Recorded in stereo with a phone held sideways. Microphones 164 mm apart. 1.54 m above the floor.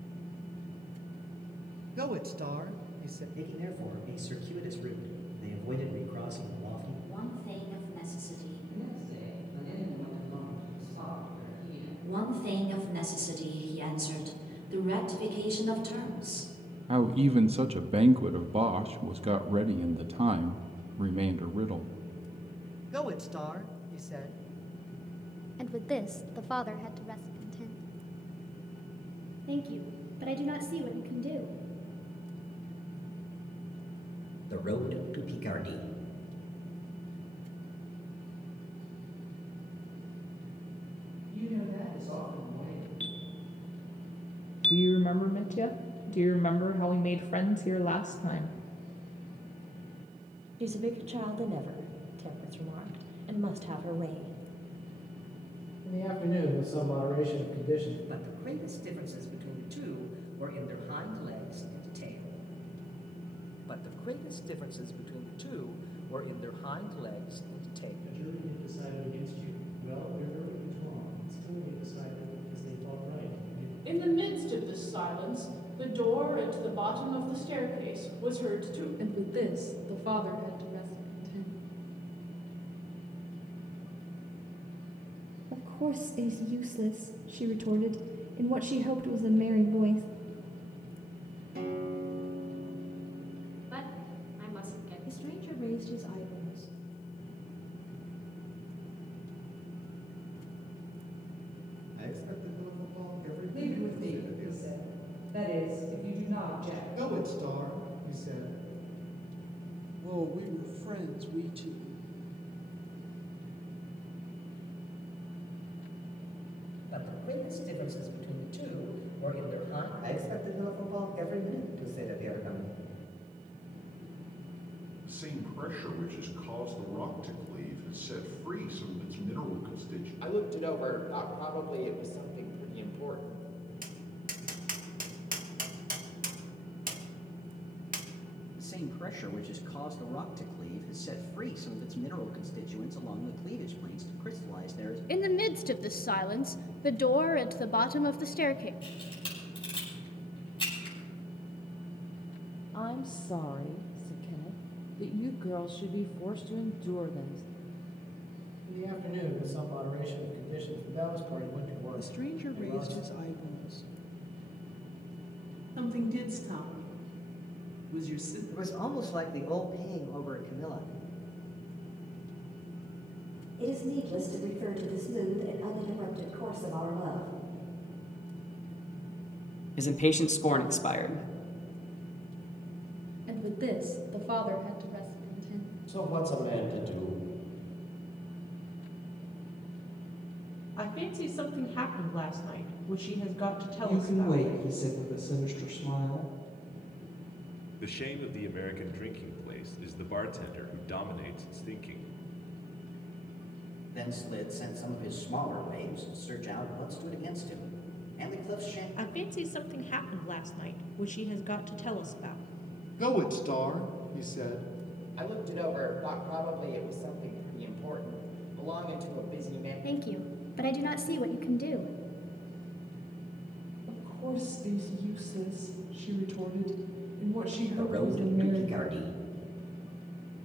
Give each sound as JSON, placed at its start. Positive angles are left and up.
{"t": 2.0, "sound": "a man speaking", "side_deg": -65, "distance_m": 0.9}
{"t": 3.4, "sound": "a man speaking", "side_deg": -85, "distance_m": 3.0}
{"t": 7.0, "sound": "a woman speaking", "side_deg": 15, "distance_m": 3.0}
{"t": 8.7, "sound": "a man speaking", "side_deg": -75, "distance_m": 8.0}
{"t": 12.0, "sound": "a woman speaking", "side_deg": -85, "distance_m": 4.0}
{"t": 16.9, "sound": "a man speaking", "side_deg": -40, "distance_m": 0.8}
{"t": 22.9, "sound": "a man speaking", "side_deg": -5, "distance_m": 1.0}
{"t": 25.6, "sound": "a woman speaking", "side_deg": 5, "distance_m": 0.6}
{"t": 29.5, "sound": "a woman speaking", "side_deg": -65, "distance_m": 2.5}
{"t": 34.5, "sound": "a man speaking", "side_deg": 80, "distance_m": 2.5}
{"t": 41.3, "sound": "a woman speaking", "side_deg": -55, "distance_m": 6.0}
{"t": 43.0, "sound": "a bell", "side_deg": 45, "distance_m": 0.8}
{"t": 44.7, "sound": "a woman speaking", "side_deg": 50, "distance_m": 0.7}
{"t": 50.6, "sound": "a woman speaking", "side_deg": -40, "distance_m": 1.3}
{"t": 55.9, "sound": "a man speaking", "side_deg": 25, "distance_m": 3.0}
{"t": 58.1, "sound": "a man speaking", "side_deg": -85, "distance_m": 2.5}
{"t": 63.7, "sound": "a man speaking", "side_deg": 30, "distance_m": 1.0}
{"t": 68.0, "sound": "a man speaking", "side_deg": -75, "distance_m": 5.5}
{"t": 73.8, "sound": "a woman speaking", "side_deg": -30, "distance_m": 4.0}
{"t": 79.0, "sound": "a woman speaking", "side_deg": -85, "distance_m": 2.5}
{"t": 85.5, "sound": "a woman speaking", "side_deg": -50, "distance_m": 0.7}
{"t": 91.5, "sound": "a guitar", "side_deg": -70, "distance_m": 2.5}
{"t": 93.7, "sound": "a woman speaking", "side_deg": -10, "distance_m": 4.0}
{"t": 95.1, "sound": "a woman speaking", "side_deg": 35, "distance_m": 1.5}
{"t": 102.0, "sound": "a man speaking", "side_deg": -65, "distance_m": 3.0}
{"t": 103.5, "sound": "a woman speaking", "side_deg": -70, "distance_m": 3.5}
{"t": 107.0, "sound": "a man speaking", "side_deg": -70, "distance_m": 5.0}
{"t": 110.0, "sound": "a woman speaking", "side_deg": -35, "distance_m": 1.4}
{"t": 116.9, "sound": "a man speaking", "side_deg": 65, "distance_m": 7.5}
{"t": 120.0, "sound": "a man speaking", "side_deg": -60, "distance_m": 4.5}
{"t": 125.0, "sound": "a man speaking", "side_deg": -10, "distance_m": 3.5}
{"t": 130.2, "sound": "a woman speaking", "side_deg": 40, "distance_m": 2.5}
{"t": 133.8, "sound": "tapping", "side_deg": -60, "distance_m": 1.4}
{"t": 138.6, "sound": "a man speaking", "side_deg": 20, "distance_m": 1.1}
{"t": 145.1, "sound": "a woman speaking", "side_deg": 65, "distance_m": 0.6}
{"t": 148.8, "sound": "a camera shutter", "side_deg": 30, "distance_m": 5.5}
{"t": 152.7, "sound": "a woman speaking", "side_deg": 30, "distance_m": 0.5}
{"t": 158.7, "sound": "a man speaking", "side_deg": -40, "distance_m": 4.0}
{"t": 162.0, "sound": "a woman speaking", "side_deg": 75, "distance_m": 1.1}
{"t": 165.8, "sound": "a woman speaking", "side_deg": -60, "distance_m": 3.0}
{"t": 168.5, "sound": "a man speaking", "side_deg": 25, "distance_m": 1.7}
{"t": 173.6, "sound": "a woman speaking", "side_deg": -40, "distance_m": 4.5}
{"t": 179.8, "sound": "a man speaking", "side_deg": 45, "distance_m": 1.1}
{"t": 183.3, "sound": "a woman speaking", "side_deg": -65, "distance_m": 1.9}
{"t": 185.9, "sound": "a man speaking", "side_deg": 40, "distance_m": 4.5}
{"t": 190.8, "sound": "a woman speaking", "side_deg": 25, "distance_m": 1.8}
{"t": 193.8, "sound": "a woman speaking", "side_deg": 30, "distance_m": 3.5}
{"t": 197.8, "sound": "a man speaking", "side_deg": 75, "distance_m": 1.4}
{"t": 203.9, "sound": "a man speaking", "side_deg": 70, "distance_m": 2.5}
{"t": 209.0, "sound": "a woman speaking", "side_deg": 50, "distance_m": 1.0}
{"t": 213.0, "sound": "a man speaking", "side_deg": 55, "distance_m": 1.6}
{"t": 215.2, "sound": "a woman speaking", "side_deg": -40, "distance_m": 3.5}
{"t": 219.8, "sound": "a woman speaking", "side_deg": 70, "distance_m": 1.3}
{"t": 223.9, "sound": "a woman speaking", "side_deg": -45, "distance_m": 5.5}
{"t": 227.8, "sound": "a man speaking", "side_deg": -35, "distance_m": 6.0}